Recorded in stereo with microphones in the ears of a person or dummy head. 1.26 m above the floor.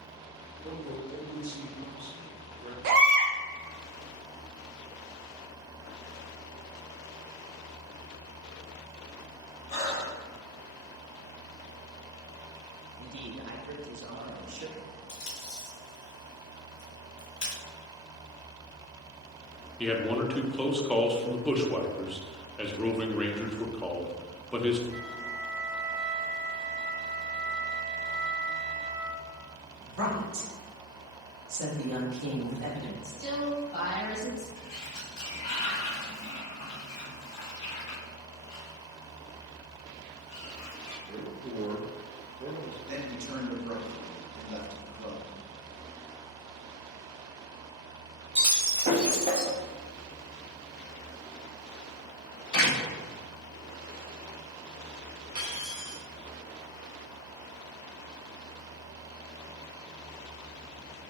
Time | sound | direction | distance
0.6 | a man speaking | 35° right (ahead or behind) | 1.1 m
2.8 | a baby crying | 60° right (ahead or behind) | 0.6 m
9.7 | breathing | 35° left (ahead or behind) | 1.3 m
13.0 | a man speaking | 50° right (ahead or behind) | 0.7 m
15.1 | tape being pulled | 40° left (ahead or behind) | 1.9 m
19.8 | a man speaking | 5° right (ahead or behind) | 0.6 m
24.9 | a flute | 55° right (ahead or behind) | 1.2 m
29.8 | a woman speaking | 85° right | 1.5 m
33.0 | a woman speaking | 50° left (ahead or behind) | 1.4 m
34.5 | a sliding door | 40° left (ahead or behind) | 1.9 m
41.1 | a man speaking | 60° right (ahead or behind) | 1.2 m
42.9 | a man speaking | 80° right | 1.2 m
48.4 | breaking glass | 25° right (ahead or behind) | 0.9 m
52.5 | a door slam | 60° left (ahead or behind) | 1.4 m
55.4 | cutlery clinking | 15° right (ahead or behind) | 0.8 m